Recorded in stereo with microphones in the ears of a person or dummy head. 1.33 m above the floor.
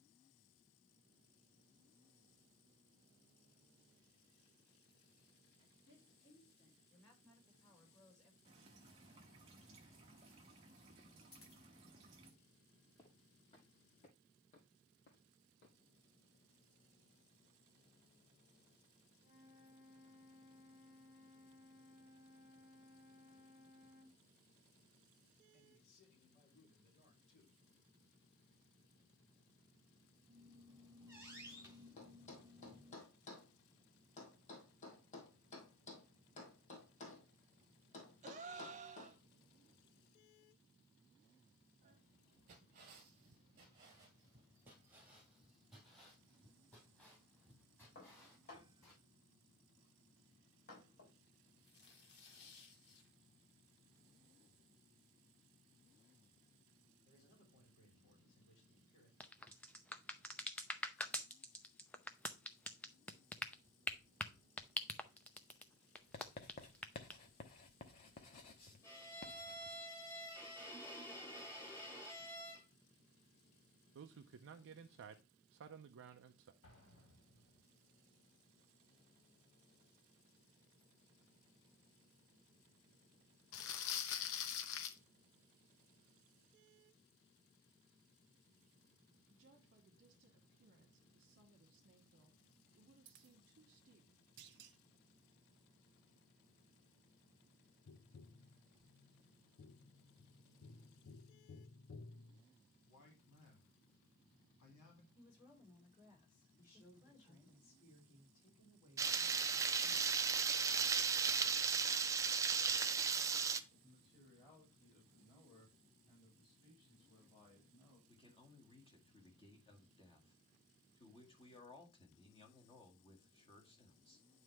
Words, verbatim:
This instant, your mathematical power grows every sitting in my room in the dark, too. Those who could not get inside sat on the ground outside. Judged by the distant appearance of the summit of Snakeville, it would have seemed too steep. He was rolling on the grass. He showed pleasure in the spear he had taken away. The materiality of the knower and of the species whereby it knows. We can only reach it through the gate of death, to which we are all tending, young and old, with sure steps.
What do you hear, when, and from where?
5.6 s a woman speaking: 45° left (ahead or behind), 2.5 m; by 6.8 s 30° left (ahead or behind), 3 m
6.9 s a woman speaking: 25° left (ahead or behind), 4.5 m
8.4 s dripping: 20° right (ahead or behind), 0.8 m
11.3 s a dropped coin: 25° left (ahead or behind), 4.5 m
13.0 s footsteps: 25° left (ahead or behind), 2 m; by 15.8 s 50° left (ahead or behind), 1.9 m
19.2 s a flute: 65° left (ahead or behind), 2.5 m
25.5 s a man speaking: 55° left (ahead or behind), 3.5 m
30.3 s a squeak: 15° right (ahead or behind), 1.6 m
32.0 s a thud: 35° left (ahead or behind), 1.7 m
38.2 s a gasp: 35° right (ahead or behind), 0.6 m
41.8 s footsteps: 40° right (ahead or behind), 1.8 m; by 49.0 s 10° left (ahead or behind), 3.5 m
48.0 s dishes clattering: 50° left (ahead or behind), 4 m
51.6 s tearing paper: 60° left (ahead or behind), 1.7 m
57.0 s a man speaking: 60° left (ahead or behind), 3 m
59.2 s a crack: 10° left (ahead or behind), 0.6 m
66.1 s writing: 30° left (ahead or behind), 0.8 m
68.8 s a violin: 15° left (ahead or behind), 5.5 m
74.0 s a man speaking: 70° right (ahead or behind), 0.5 m
76.6 s an explosion: 60° left (ahead or behind), 3 m
83.5 s crumpling: 70° left (ahead or behind), 1.0 m
89.3 s a woman speaking: 60° right (ahead or behind), 1.6 m
93.0 s a dropped coin: 60° right (ahead or behind), 1.2 m
94.4 s a clunk: 60° right (ahead or behind), 0.8 m
97.9 s tapping: 60° left (ahead or behind), 0.8 m
102.8 s a man speaking: 75° left (ahead or behind), 2.5 m
105.2 s a woman speaking: 35° left (ahead or behind), 5.5 m
106.6 s a woman speaking: 40° left (ahead or behind), 3.5 m
109.0 s frying: 20° right (ahead or behind), 0.5 m
113.7 s a man speaking: 20° left (ahead or behind), 3.5 m
118.1 s a man speaking: 25° left (ahead or behind), 2.0 m